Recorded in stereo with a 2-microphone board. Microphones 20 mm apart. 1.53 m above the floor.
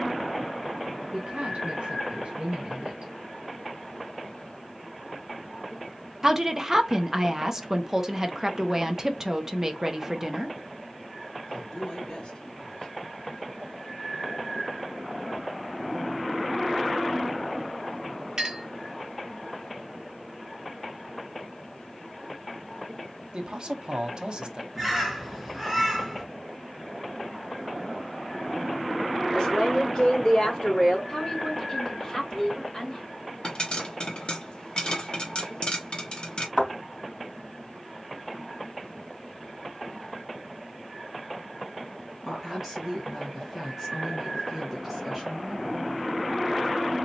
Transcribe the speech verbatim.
We can't mix up those women in it. How did it happen? I asked when Polton had crept away on tiptoe to make ready for dinner. I'll do my best. The Apostle Paul tells us that as when you gain the after rail, how are you going to end up happily or unhappily? Our absolute lack of facts only make the field of discussion wider.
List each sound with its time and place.
1.1 s a woman speaking: 75° right (ahead or behind), 1.1 m
6.2 s a woman speaking: 25° right (ahead or behind), 0.7 m
11.5 s a woman speaking: 30° left (ahead or behind), 2.5 m
18.4 s a clink: 35° right (ahead or behind), 1.7 m
23.3 s a man speaking: 45° right (ahead or behind), 0.8 m
24.8 s a bird: 10° right (ahead or behind), 1.1 m
29.3 s a woman speaking: 35° left (ahead or behind), 2.5 m
31.1 s a woman speaking: 25° left (ahead or behind), 3 m
33.4 s a pop: 45° left (ahead or behind), 1.2 m
36.6 s a thud: 25° left (ahead or behind), 2.5 m
42.2 s a woman speaking: 15° right (ahead or behind), 1.3 m